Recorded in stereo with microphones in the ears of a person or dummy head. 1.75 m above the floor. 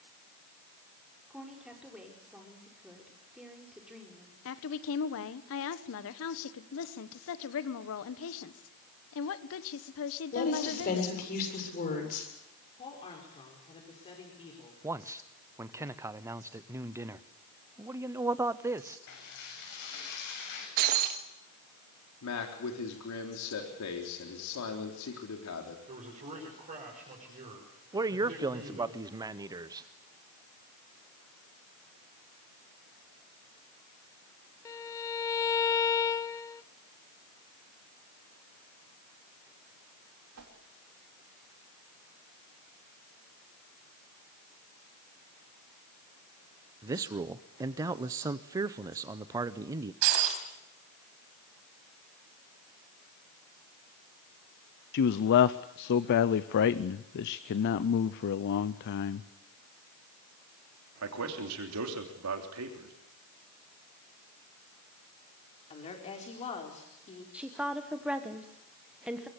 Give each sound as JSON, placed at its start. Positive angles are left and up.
{"t": 1.3, "sound": "a woman speaking", "side_deg": -5, "distance_m": 6.0}
{"t": 4.5, "sound": "a woman speaking", "side_deg": 75, "distance_m": 1.4}
{"t": 10.3, "sound": "a woman speaking", "side_deg": 50, "distance_m": 7.5}
{"t": 12.8, "sound": "a woman speaking", "side_deg": 25, "distance_m": 4.5}
{"t": 14.8, "sound": "a man speaking", "side_deg": -15, "distance_m": 0.8}
{"t": 19.1, "sound": "dishes clattering", "side_deg": 60, "distance_m": 7.0}
{"t": 20.8, "sound": "breaking glass", "side_deg": -40, "distance_m": 1.3}
{"t": 22.2, "sound": "a man speaking", "side_deg": 80, "distance_m": 3.5}
{"t": 25.9, "sound": "a man speaking", "side_deg": -40, "distance_m": 5.5}
{"t": 27.9, "sound": "a man speaking", "side_deg": -20, "distance_m": 0.9}
{"t": 34.6, "sound": "a violin", "side_deg": 15, "distance_m": 0.6}
{"t": 40.4, "sound": "a whoosh", "side_deg": -75, "distance_m": 3.0}
{"t": 46.8, "sound": "a man speaking", "side_deg": -15, "distance_m": 0.6}
{"t": 50.0, "sound": "breaking glass", "side_deg": -70, "distance_m": 4.0}
{"t": 54.9, "sound": "a man speaking", "side_deg": 50, "distance_m": 0.7}
{"t": 61.0, "sound": "a man speaking", "side_deg": -80, "distance_m": 3.0}
{"t": 65.7, "sound": "a woman speaking", "side_deg": 25, "distance_m": 4.5}
{"t": 67.3, "sound": "a woman speaking", "side_deg": -10, "distance_m": 1.4}